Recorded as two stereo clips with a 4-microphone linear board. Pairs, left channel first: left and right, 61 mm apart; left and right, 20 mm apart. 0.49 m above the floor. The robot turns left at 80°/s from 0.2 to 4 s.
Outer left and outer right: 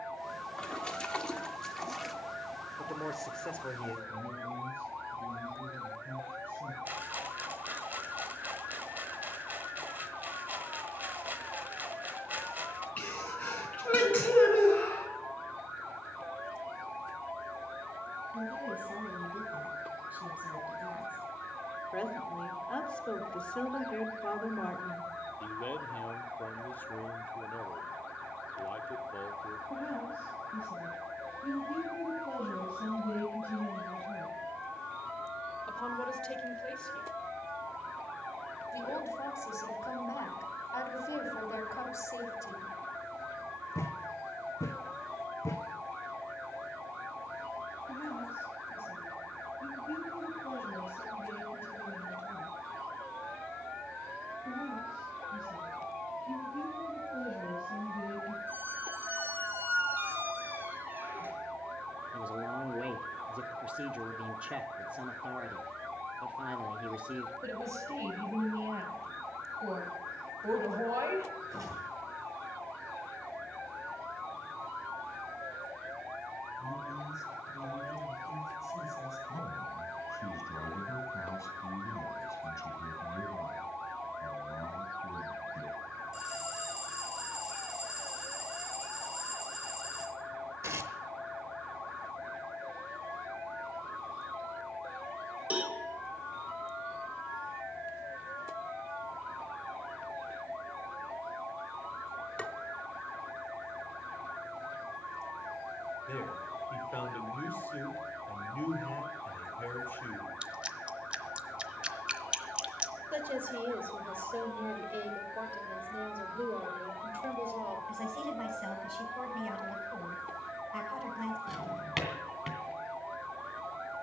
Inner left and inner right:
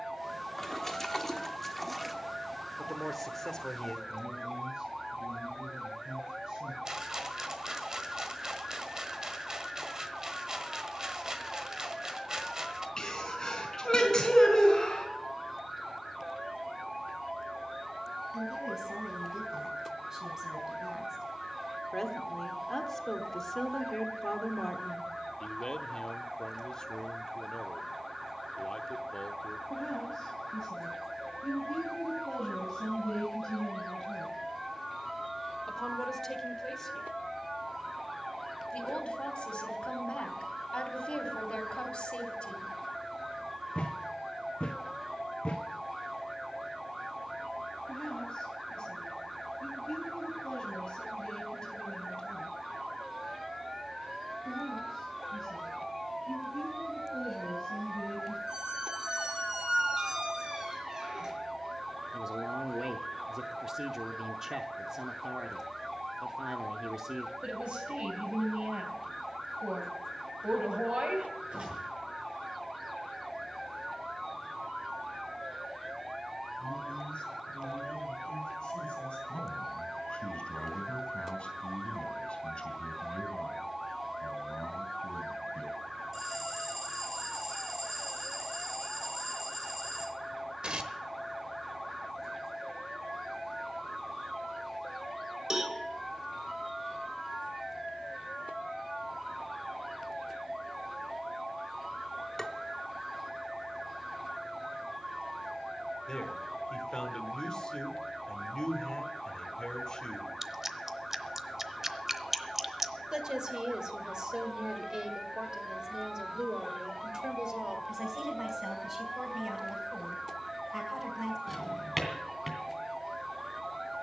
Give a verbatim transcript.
But the more successful he is... I'm very sorry you did that, she observed at last. Presently, up spoke the silver-haired Father Martin. He led him from this room to another, lighted altar. Perhaps, he said, you will give me the pleasure of some day continuing our talk. Upon what is taking place here? The old foxes have come back, out of fear for their cub's safety. Perhaps, he said, you will give me the pleasure of some day continuing our talk. Perhaps, he said, you will give me the pleasure of some day continuing... It was a long wait, as if the procedure were being checked with some authority. But finally he received... But it was stayed even in the act. Or, port ahoy! Senseless. Oh, she was driving her cows through the meadows when she heard nearby a long, good bit. There, he found a new suit, a new hat, and a pair of shoes. Such as he is who has so near the egg of Quarta his nails are blue already and trembles all. As I seated myself and she poured me out a liqueur, I caught her glance.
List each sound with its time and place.
0.6 s a splash: 15° left (ahead or behind), 1.3 m; by 2.1 s centre (ahead or behind), 1.3 m
2.8 s a man speaking: 150° right, 1.1 m; by 4.0 s 110° left, 1.1 m
4.1 s a man speaking: 40° right (ahead or behind), 8.5 m
6.8 s a rattle: 35° right (ahead or behind), 1.4 m
13.0 s a sneeze: 30° left (ahead or behind), 5.5 m
18.3 s a woman speaking: 30° right (ahead or behind), 4 m
21.9 s a woman speaking: 20° left (ahead or behind), 1.4 m
25.4 s a man speaking: 35° left (ahead or behind), 0.8 m
29.7 s a woman speaking: 25° left (ahead or behind), 2.5 m
35.7 s a woman speaking: 15° left (ahead or behind), 1.9 m
38.7 s a woman speaking: 65° left (ahead or behind), 2.5 m
43.8 s a thud: 75° left (ahead or behind), 1.6 m
47.9 s a woman speaking: 45° left (ahead or behind), 4 m
54.5 s a woman speaking: 10° left (ahead or behind), 3 m
58.5 s a squeak: 40° right (ahead or behind), 3 m
62.1 s a man speaking: 25° right (ahead or behind), 0.8 m
67.4 s a woman speaking: 70° right (ahead or behind), 3 m
71.5 s a whoosh: 80° right, 7 m
76.6 s a man speaking: 60° left (ahead or behind), 6.5 m
79.3 s a man speaking: 75° left (ahead or behind), 3.5 m
86.1 s a bell: 10° right (ahead or behind), 1.8 m
90.6 s tearing paper: 60° right (ahead or behind), 1.1 m
95.5 s a cowbell: 30° right (ahead or behind), 1.9 m
102.4 s tapping: 20° left (ahead or behind), 0.7 m
106.1 s a man speaking: 35° left (ahead or behind), 1.8 m
110.4 s dripping: 20° right (ahead or behind), 0.8 m
113.1 s a woman speaking: 40° right (ahead or behind), 2 m
117.9 s a woman speaking: 35° right (ahead or behind), 2.5 m
121.5 s a drawer: centre (ahead or behind), 2.5 m